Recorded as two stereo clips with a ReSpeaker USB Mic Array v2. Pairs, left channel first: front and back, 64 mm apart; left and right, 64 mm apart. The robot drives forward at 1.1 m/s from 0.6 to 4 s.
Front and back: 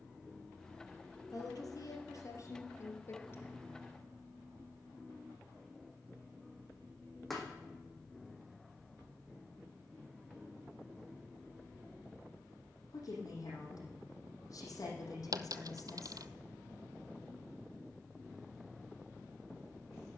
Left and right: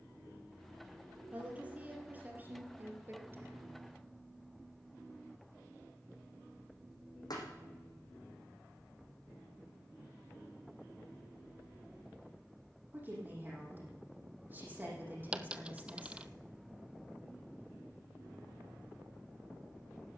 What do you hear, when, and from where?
1.3 s a woman speaking: 20° right, 4 m; by 3.6 s 50° right, 2 m
7.3 s a thud: 85° left, 2.5 m
12.9 s a woman speaking: 30° right, 6 m
15.3 s a dropped coin: 160° right, 0.5 m